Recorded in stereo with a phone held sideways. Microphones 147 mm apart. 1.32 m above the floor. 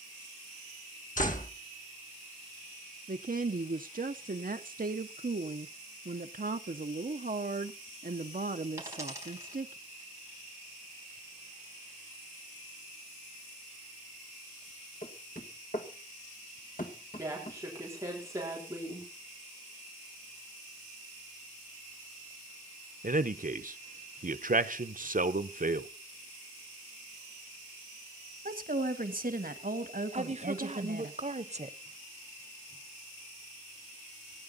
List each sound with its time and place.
1.2 s a door slam: 65° left (ahead or behind), 1.6 m
3.1 s a woman speaking: 75° right (ahead or behind), 0.6 m
8.8 s a dropped coin: 20° right (ahead or behind), 4.5 m
15.0 s knocking: 70° left (ahead or behind), 1.6 m
17.1 s a woman speaking: 20° right (ahead or behind), 3.5 m
23.0 s a man speaking: 65° right (ahead or behind), 0.8 m
28.4 s a woman speaking: 80° right, 1.5 m
30.1 s a woman speaking: 50° right (ahead or behind), 0.9 m